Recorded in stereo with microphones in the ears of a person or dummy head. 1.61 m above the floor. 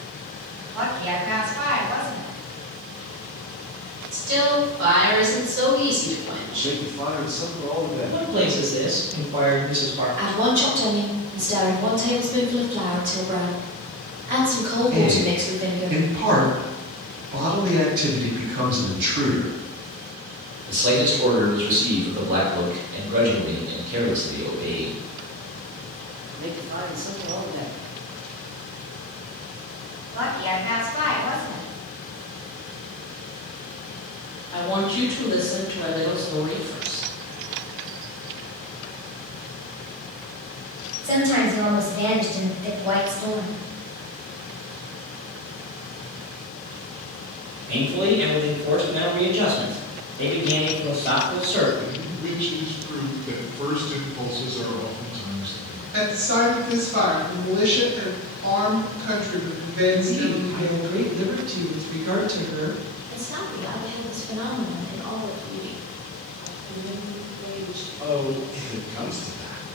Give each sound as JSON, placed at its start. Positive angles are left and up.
{"t": 0.7, "sound": "a woman speaking", "side_deg": -60, "distance_m": 0.9}
{"t": 4.1, "sound": "a woman speaking", "side_deg": -55, "distance_m": 1.4}
{"t": 6.5, "sound": "a man speaking", "side_deg": -40, "distance_m": 0.7}
{"t": 8.1, "sound": "a man speaking", "side_deg": -30, "distance_m": 0.6}
{"t": 10.2, "sound": "a woman speaking", "side_deg": -40, "distance_m": 1.0}
{"t": 14.9, "sound": "a man speaking", "side_deg": -45, "distance_m": 1.1}
{"t": 20.7, "sound": "a man speaking", "side_deg": -40, "distance_m": 1.0}
{"t": 26.3, "sound": "a man speaking", "side_deg": -45, "distance_m": 0.6}
{"t": 30.1, "sound": "a woman speaking", "side_deg": -55, "distance_m": 1.1}
{"t": 34.5, "sound": "a woman speaking", "side_deg": 20, "distance_m": 0.9}
{"t": 41.0, "sound": "a woman speaking", "side_deg": -15, "distance_m": 1.2}
{"t": 47.7, "sound": "a man speaking", "side_deg": -50, "distance_m": 1.2}
{"t": 51.8, "sound": "a man speaking", "side_deg": -5, "distance_m": 0.6}
{"t": 55.9, "sound": "a woman speaking", "side_deg": -70, "distance_m": 1.2}
{"t": 59.9, "sound": "a woman speaking", "side_deg": -75, "distance_m": 0.9}
{"t": 63.1, "sound": "a woman speaking", "side_deg": -45, "distance_m": 1.4}
{"t": 66.4, "sound": "a woman speaking", "side_deg": -50, "distance_m": 1.0}
{"t": 68.0, "sound": "a man speaking", "side_deg": -15, "distance_m": 0.9}